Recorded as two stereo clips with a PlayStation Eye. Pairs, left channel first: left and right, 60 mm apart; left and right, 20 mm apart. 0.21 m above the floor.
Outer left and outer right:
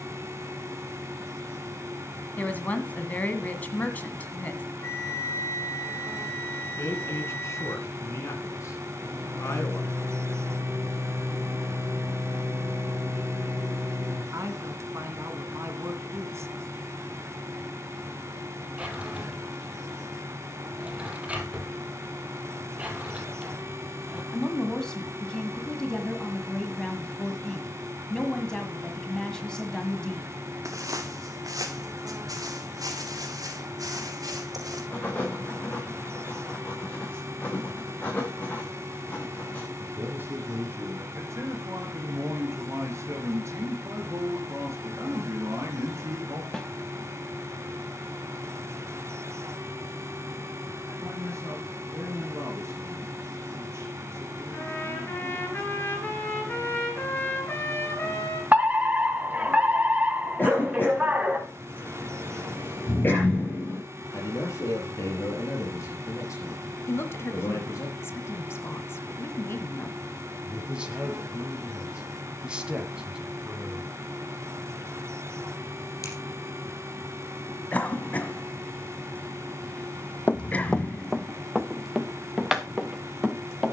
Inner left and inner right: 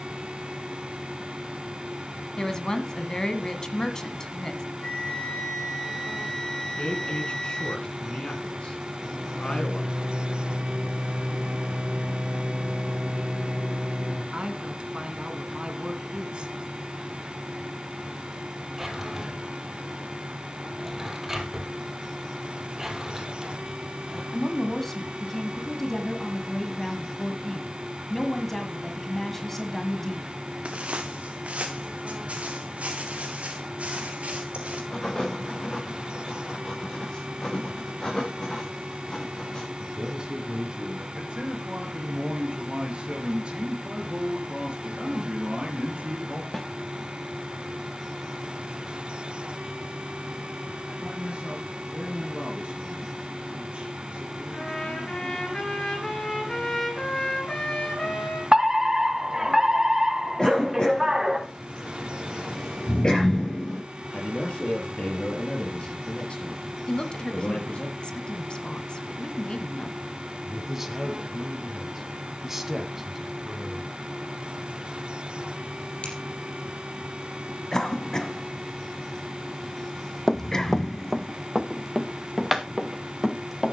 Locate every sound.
2.4 s a woman speaking: 25° left (ahead or behind), 1.5 m
4.8 s a flute: 45° left (ahead or behind), 1.8 m
6.8 s a woman speaking: 50° left (ahead or behind), 2.5 m
9.0 s a microwave: 35° right (ahead or behind), 5 m
14.3 s a man speaking: 50° right (ahead or behind), 2.5 m
18.8 s a drawer: 20° right (ahead or behind), 2 m
24.3 s a woman speaking: 10° left (ahead or behind), 1.6 m
30.6 s footsteps: 65° right (ahead or behind), 1.9 m; by 34.8 s 85° right, 6.5 m
34.9 s writing: 25° left (ahead or behind), 4.5 m
39.8 s a man speaking: 40° right (ahead or behind), 1.6 m
41.1 s a man speaking: 50° right (ahead or behind), 3.5 m
46.5 s a snare drum: 10° left (ahead or behind), 0.6 m
50.9 s a man speaking: 50° right (ahead or behind), 5.5 m
54.5 s a trumpet: 35° left (ahead or behind), 4 m
58.5 s a fire alarm: 25° right (ahead or behind), 2.5 m
60.4 s a cough: 35° left (ahead or behind), 5.5 m
64.1 s a man speaking: 55° left (ahead or behind), 5.5 m
66.9 s a woman speaking: 45° left (ahead or behind), 1.4 m
70.4 s a man speaking: 15° right (ahead or behind), 2 m
76.0 s a finger snap: 65° left (ahead or behind), 5 m
77.7 s a cough: 25° left (ahead or behind), 1.6 m
80.3 s running footsteps: 25° left (ahead or behind), 0.6 m; by 83.7 s 10° right (ahead or behind), 2.5 m